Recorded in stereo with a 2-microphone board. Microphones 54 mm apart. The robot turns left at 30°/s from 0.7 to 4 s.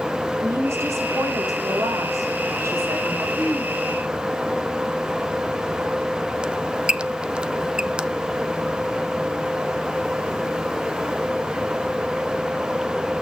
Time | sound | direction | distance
0.4 | a woman speaking | 60° right | 5 m
3.4 | throat clearing | 50° right (ahead or behind) | 9.5 m
6.4 | a squeak | 20° right (ahead or behind) | 0.5 m